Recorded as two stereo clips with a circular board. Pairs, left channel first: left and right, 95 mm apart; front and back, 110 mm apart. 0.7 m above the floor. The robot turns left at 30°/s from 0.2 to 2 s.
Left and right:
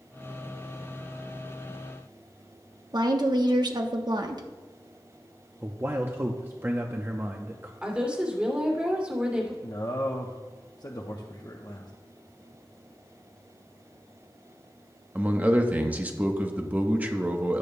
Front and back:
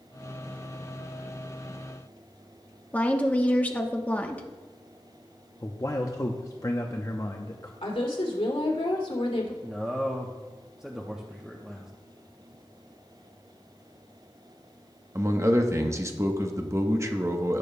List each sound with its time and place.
2.9 s a woman speaking: 70° right, 0.9 m
5.6 s a man speaking: 35° right, 0.7 m
7.8 s a woman speaking: 15° right, 2.5 m
9.6 s a man speaking: 100° left, 0.8 m
15.2 s a man speaking: 150° right, 0.9 m